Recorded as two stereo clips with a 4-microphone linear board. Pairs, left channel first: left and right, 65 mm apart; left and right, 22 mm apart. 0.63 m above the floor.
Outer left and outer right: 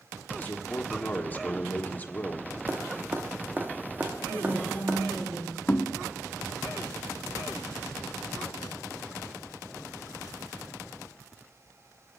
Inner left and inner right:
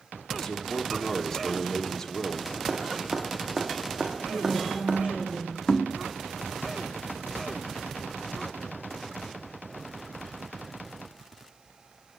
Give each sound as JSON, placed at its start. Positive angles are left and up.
{"t": 0.4, "sound": "a man speaking", "side_deg": 25, "distance_m": 1.4}
{"t": 2.7, "sound": "dripping", "side_deg": -35, "distance_m": 1.3}
{"t": 4.3, "sound": "a woman speaking", "side_deg": -75, "distance_m": 8.5}
{"t": 5.7, "sound": "knocking", "side_deg": 30, "distance_m": 0.6}